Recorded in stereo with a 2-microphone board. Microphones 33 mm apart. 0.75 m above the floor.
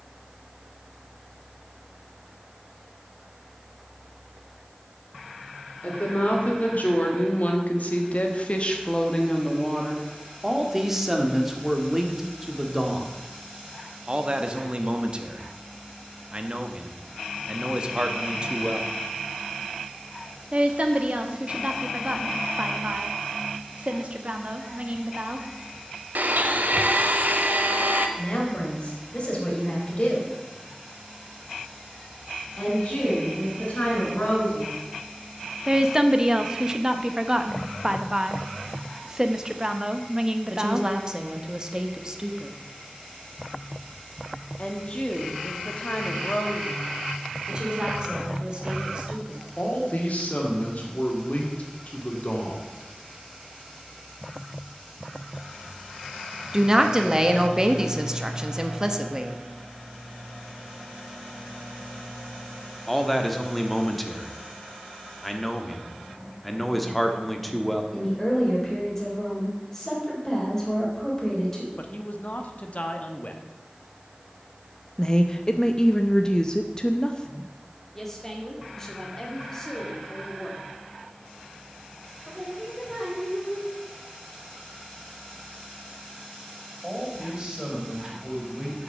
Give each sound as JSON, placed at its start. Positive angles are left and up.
{"t": 5.8, "sound": "a woman speaking", "side_deg": 55, "distance_m": 2.5}
{"t": 10.4, "sound": "a man speaking", "side_deg": -10, "distance_m": 1.4}
{"t": 14.1, "sound": "a man speaking", "side_deg": -30, "distance_m": 1.0}
{"t": 20.5, "sound": "a woman speaking", "side_deg": -45, "distance_m": 1.2}
{"t": 26.1, "sound": "a blender", "side_deg": -65, "distance_m": 0.9}
{"t": 28.2, "sound": "a woman speaking", "side_deg": 40, "distance_m": 3.0}
{"t": 32.6, "sound": "a woman speaking", "side_deg": 60, "distance_m": 4.0}
{"t": 35.7, "sound": "a woman speaking", "side_deg": -20, "distance_m": 0.7}
{"t": 40.5, "sound": "a woman speaking", "side_deg": -25, "distance_m": 1.1}
{"t": 44.6, "sound": "a woman speaking", "side_deg": 40, "distance_m": 1.6}
{"t": 47.5, "sound": "a woman speaking", "side_deg": -30, "distance_m": 2.5}
{"t": 49.6, "sound": "a man speaking", "side_deg": 50, "distance_m": 2.0}
{"t": 56.5, "sound": "a woman speaking", "side_deg": -20, "distance_m": 0.9}
{"t": 62.9, "sound": "a man speaking", "side_deg": 0, "distance_m": 1.2}
{"t": 67.9, "sound": "a woman speaking", "side_deg": 15, "distance_m": 3.5}
{"t": 71.8, "sound": "a man speaking", "side_deg": 50, "distance_m": 1.1}
{"t": 75.0, "sound": "a woman speaking", "side_deg": 25, "distance_m": 0.6}
{"t": 77.9, "sound": "a woman speaking", "side_deg": 15, "distance_m": 2.0}
{"t": 82.2, "sound": "singing", "side_deg": -10, "distance_m": 3.0}
{"t": 86.8, "sound": "a man speaking", "side_deg": -25, "distance_m": 4.0}